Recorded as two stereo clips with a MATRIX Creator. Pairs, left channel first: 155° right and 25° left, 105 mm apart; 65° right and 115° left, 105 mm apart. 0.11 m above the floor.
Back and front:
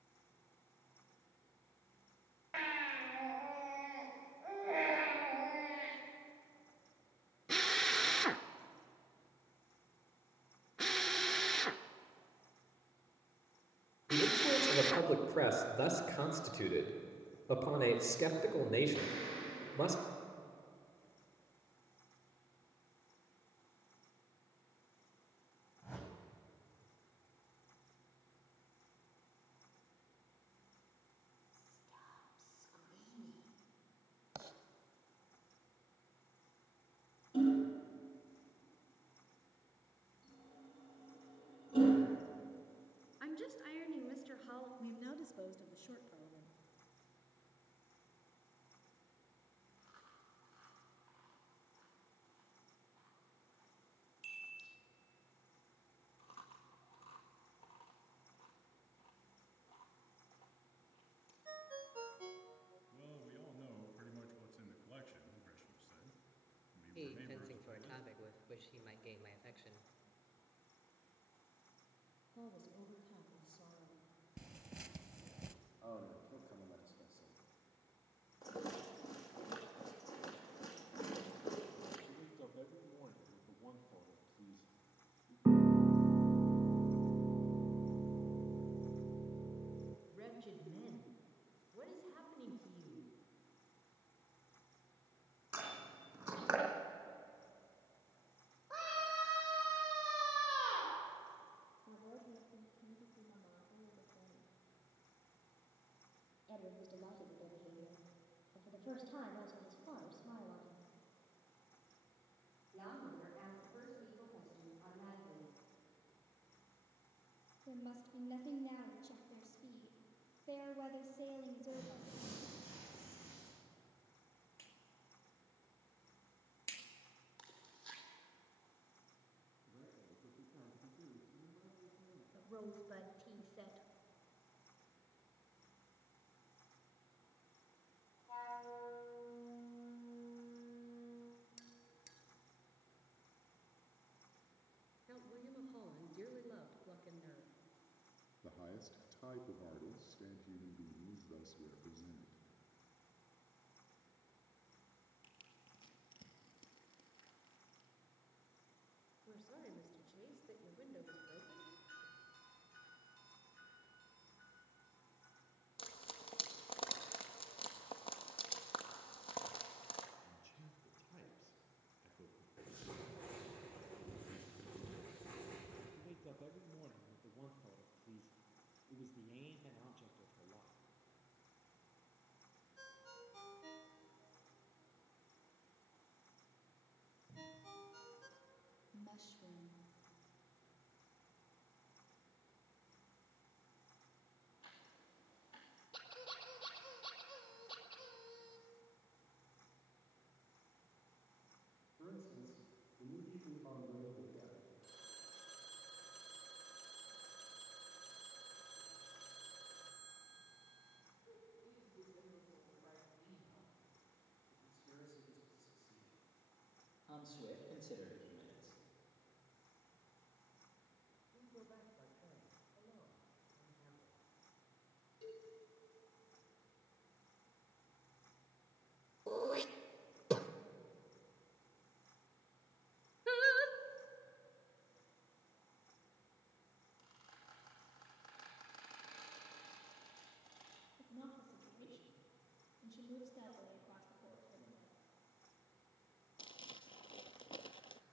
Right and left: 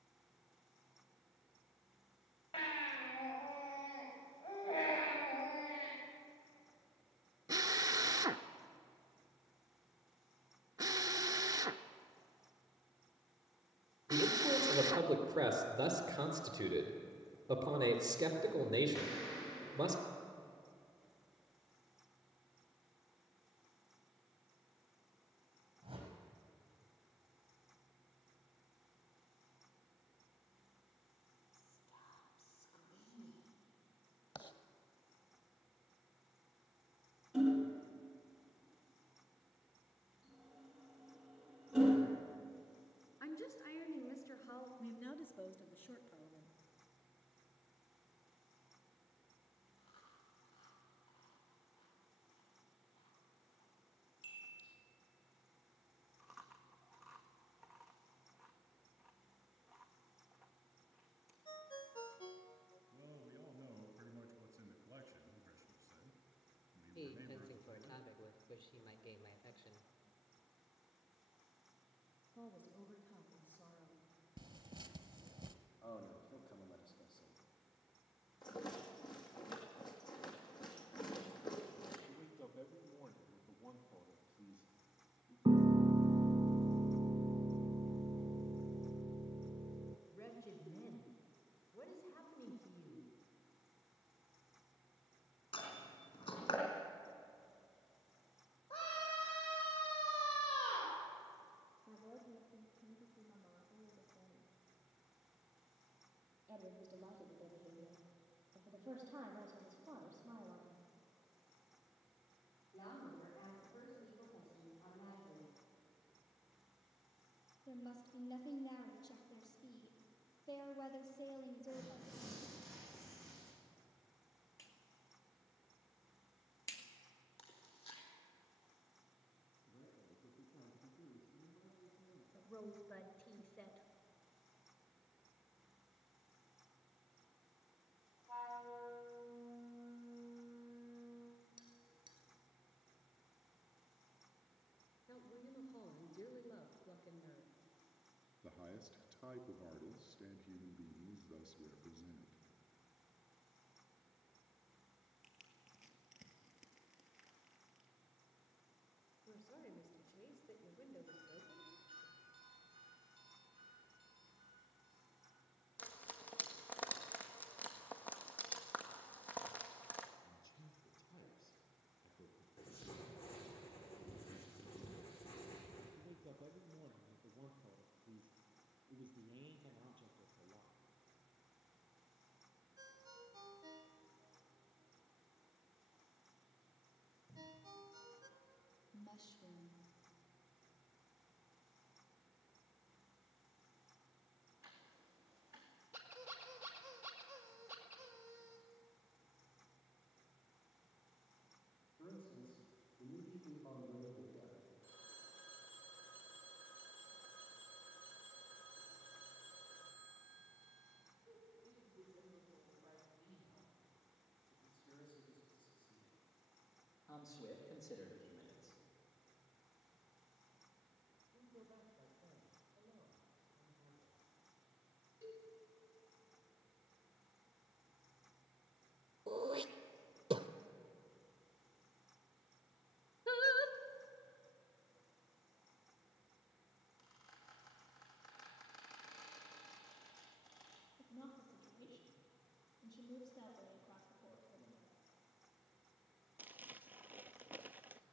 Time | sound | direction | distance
2.5 | a baby crying | 65° right | 6.5 m
7.5 | a drill | 115° left | 0.6 m
14.1 | a man speaking | 150° left | 2.5 m
18.9 | an explosion | 125° right | 8 m
25.8 | a whoosh | 140° left | 5 m
31.5 | whispering | 70° right | 5 m
34.4 | writing | 35° right | 1.1 m
37.3 | hammering | 165° right | 2.5 m
43.2 | a woman speaking | 75° right | 1.3 m
44.8 | a woman speaking | 125° right | 1.4 m
49.8 | chewing | 65° right | 8 m
54.2 | a chime | 65° right | 2.5 m
56.2 | chewing | 155° right | 1.9 m
61.5 | a ringtone | 50° right | 1.0 m
62.9 | a man speaking | 120° left | 1.9 m
67.0 | a man speaking | 65° right | 1.5 m
72.3 | a woman speaking | 140° right | 3.5 m
74.4 | tearing paper | 100° left | 1.0 m
75.8 | a man speaking | 100° right | 3 m
78.4 | a rattle | 110° right | 2 m
82.1 | a man speaking | 135° right | 2.5 m
85.5 | a piano | 90° left | 1.0 m
90.1 | a man speaking | 60° right | 1.9 m
95.5 | a door slam | 50° right | 4 m
98.7 | a scream | 70° right | 6.5 m
101.9 | a woman speaking | 150° right | 2.5 m
106.5 | a woman speaking | straight behind | 4 m
112.7 | a woman speaking | 85° right | 7 m
117.7 | a woman speaking | 110° right | 3 m
121.7 | tearing paper | 155° right | 7.5 m
124.6 | a clap | 110° right | 2 m
127.4 | chewing | 80° right | 4.5 m
129.7 | a man speaking | 50° right | 3 m
132.3 | a woman speaking | 55° right | 1.6 m
138.3 | a flute | 165° right | 9.5 m
141.6 | a bell | 110° left | 2 m
145.1 | a woman speaking | 55° right | 1.5 m
148.4 | a man speaking | 170° right | 1.5 m
155.2 | crushing | 165° right | 1.9 m
159.3 | a woman speaking | 55° right | 1.4 m
161.1 | a doorbell | 135° left | 5 m
165.8 | frying | 140° right | 1.5 m
170.2 | a man speaking | 45° right | 2.5 m
172.6 | writing | 80° right | 6 m
176.0 | a man speaking | 115° left | 2.5 m
182.8 | a ringtone | 105° left | 1.3 m
187.3 | a cupboard door | 65° right | 5 m
188.9 | a woman speaking | 105° right | 2.5 m
194.6 | ticking | 175° left | 4 m
195.9 | a squeak | straight behind | 2 m
202.0 | a man speaking | 95° right | 5 m
204.8 | a phone ringing | 60° right | 1.9 m
211.2 | a woman speaking | 175° left | 8 m
213.2 | a man speaking | 100° right | 8 m
217.1 | a man speaking | 120° right | 5 m
221.3 | a man speaking | 145° left | 3.5 m
225.2 | a cowbell | straight behind | 6.5 m
229.3 | throat clearing | 125° left | 1.1 m
233.3 | singing | 70° right | 0.7 m
237.0 | a squeak | 115° right | 4 m
241.0 | a woman speaking | 110° right | 3 m
246.4 | crumpling | straight behind | 0.5 m